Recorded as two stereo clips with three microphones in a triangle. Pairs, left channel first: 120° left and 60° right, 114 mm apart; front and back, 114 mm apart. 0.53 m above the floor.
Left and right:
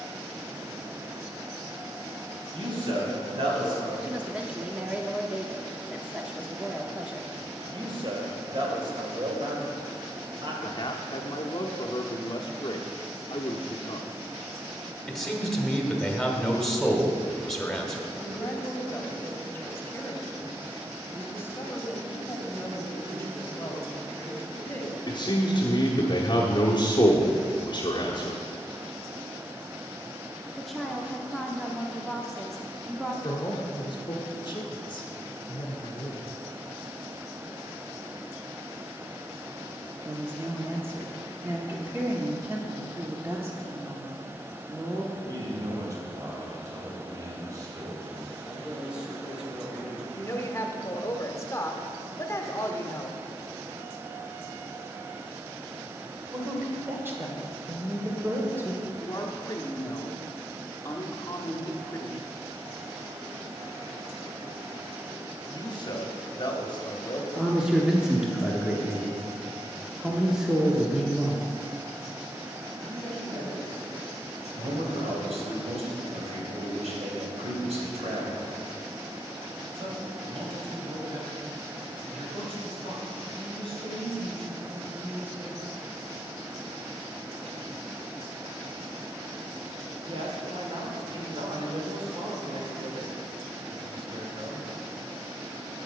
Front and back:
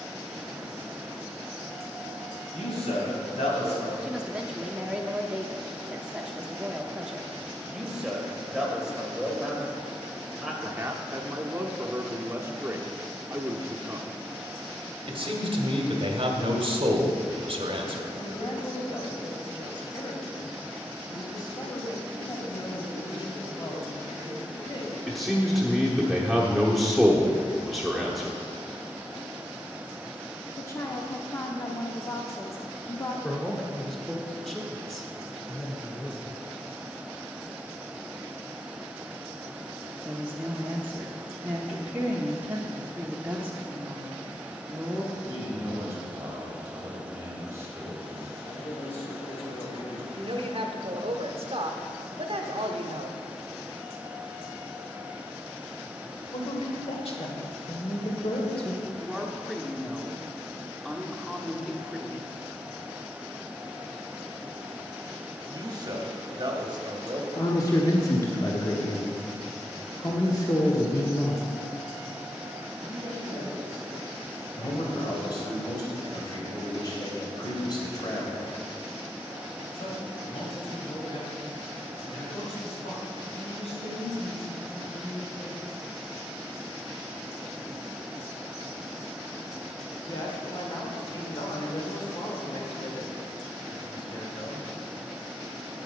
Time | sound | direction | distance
2.5 | a man speaking | 15° right | 3 m
4.0 | a woman speaking | 115° right | 0.6 m
7.7 | a man speaking | 100° right | 2 m
10.6 | a man speaking | 120° left | 0.8 m
15.1 | a man speaking | 155° right | 1.6 m
18.1 | a woman speaking | 50° left | 2 m
25.1 | a man speaking | 90° left | 1.1 m
30.6 | a woman speaking | 35° left | 0.7 m
33.2 | a man speaking | 85° left | 1.8 m
40.0 | a woman speaking | 115° right | 1.0 m
45.1 | a man speaking | 115° right | 3 m
48.5 | a man speaking | 20° left | 2.5 m
50.1 | a woman speaking | straight behind | 1.1 m
56.3 | a woman speaking | 5° left | 1.8 m
59.0 | a woman speaking | 85° left | 1.2 m
65.5 | a man speaking | 150° left | 1.1 m
67.3 | a man speaking | 20° left | 1.1 m
72.8 | a man speaking | 110° right | 4.5 m
74.6 | a man speaking | 50° right | 3 m
79.7 | a man speaking | 25° right | 3.5 m
83.3 | a woman speaking | 20° right | 4 m
90.0 | a man speaking | 40° right | 1.9 m